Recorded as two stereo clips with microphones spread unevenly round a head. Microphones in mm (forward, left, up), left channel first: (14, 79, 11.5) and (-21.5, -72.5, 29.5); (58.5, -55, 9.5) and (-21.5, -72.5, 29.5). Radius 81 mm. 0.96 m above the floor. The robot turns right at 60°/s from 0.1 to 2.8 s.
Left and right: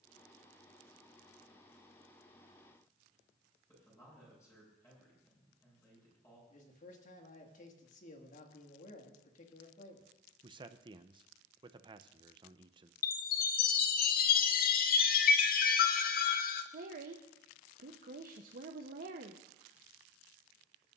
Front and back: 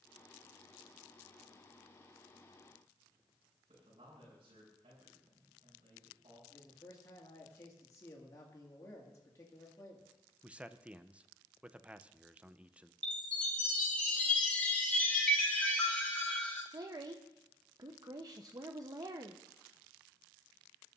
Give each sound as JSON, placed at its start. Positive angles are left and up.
{"t": 3.7, "sound": "a man speaking", "azimuth_deg": 150, "distance_m": 7.0}
{"t": 6.5, "sound": "a man speaking", "azimuth_deg": 55, "distance_m": 1.8}
{"t": 10.4, "sound": "a man speaking", "azimuth_deg": -80, "distance_m": 0.7}
{"t": 13.0, "sound": "a chime", "azimuth_deg": 85, "distance_m": 0.9}
{"t": 16.7, "sound": "a woman speaking", "azimuth_deg": -125, "distance_m": 0.9}